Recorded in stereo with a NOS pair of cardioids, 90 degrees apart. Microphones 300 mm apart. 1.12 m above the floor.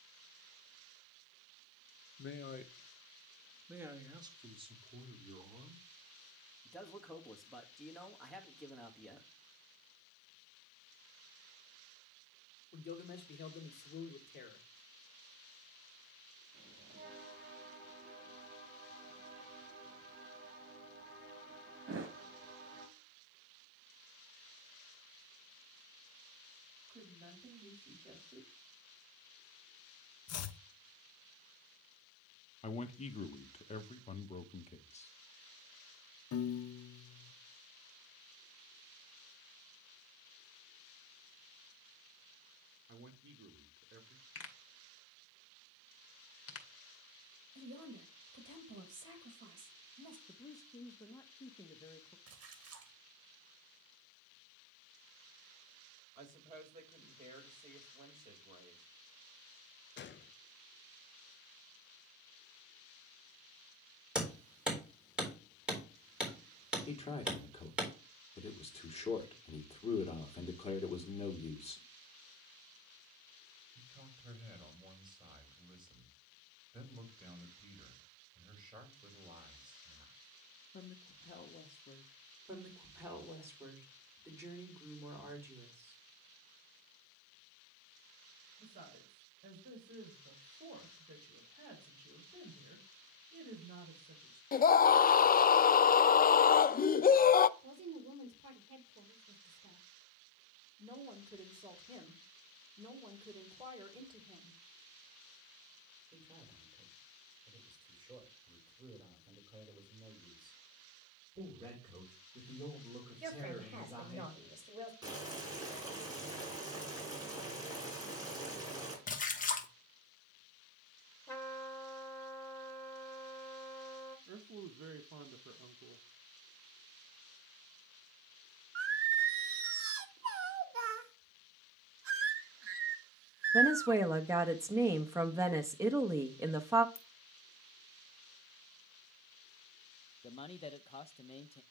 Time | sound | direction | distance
2.2 | a man speaking | 45° left | 0.8 m
6.7 | a man speaking | straight ahead | 2.0 m
12.7 | a man speaking | 35° left | 2.5 m
16.5 | a bell | 40° right | 2.5 m
21.9 | a thud | 50° right | 3 m
26.9 | a woman speaking | 15° right | 4.5 m
30.3 | chopping | 55° left | 0.8 m
32.6 | a man speaking | 25° left | 1.0 m
36.3 | a piano | 50° left | 0.6 m
42.9 | a man speaking | 40° right | 1.6 m
44.4 | a pop | 50° left | 1.6 m
47.5 | a woman speaking | 45° right | 5 m
50.3 | a woman speaking | 10° left | 1.2 m
52.3 | a splash | 55° right | 1.5 m
56.1 | a woman speaking | 25° right | 4.5 m
60.0 | a gunshot | 40° left | 0.5 m
64.2 | hammering | 5° right | 3.5 m
66.9 | a man speaking | 20° left | 2.5 m
73.8 | a man speaking | 15° right | 5.5 m
80.7 | a woman speaking | 35° left | 1.3 m
82.5 | a woman speaking | 10° right | 4 m
88.6 | a woman speaking | 30° right | 4 m
94.5 | a scream | 30° left | 0.5 m
97.6 | a woman speaking | 50° right | 3.5 m
100.8 | a woman speaking | 15° right | 3 m
106.1 | a man speaking | 15° right | 5 m
111.3 | a man speaking | 15° right | 4 m
113.2 | a woman speaking | 25° right | 6 m
115.0 | boiling | 10° right | 4.5 m
119.1 | a splash | 30° left | 1.2 m
121.3 | a trumpet | 10° left | 1.9 m
124.3 | a man speaking | 55° right | 0.9 m
128.8 | singing | 50° right | 1.0 m
133.5 | a woman speaking | 10° right | 1.0 m
136.9 | a ringtone | 40° left | 1.6 m
140.2 | a man speaking | 20° left | 0.6 m